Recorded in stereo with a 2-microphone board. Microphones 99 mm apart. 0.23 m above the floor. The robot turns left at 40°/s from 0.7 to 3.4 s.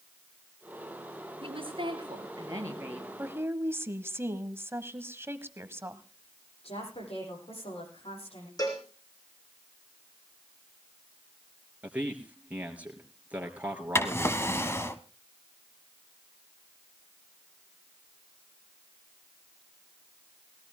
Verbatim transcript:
He was thankful, at any rate. For here we see scenes such as Shakespeare saw. Jasper gave a whistle of consternation. A thief, he answered, that I caught robbing.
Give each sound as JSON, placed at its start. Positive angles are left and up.
{"t": 1.4, "sound": "a woman speaking", "azimuth_deg": -100, "distance_m": 4.5}
{"t": 3.2, "sound": "a woman speaking", "side_deg": -25, "distance_m": 1.1}
{"t": 6.6, "sound": "a woman speaking", "side_deg": 80, "distance_m": 10.0}
{"t": 8.6, "sound": "a cowbell", "side_deg": 40, "distance_m": 4.0}
{"t": 11.8, "sound": "a man speaking", "side_deg": -15, "distance_m": 3.5}
{"t": 13.9, "sound": "a drawer", "side_deg": 25, "distance_m": 0.9}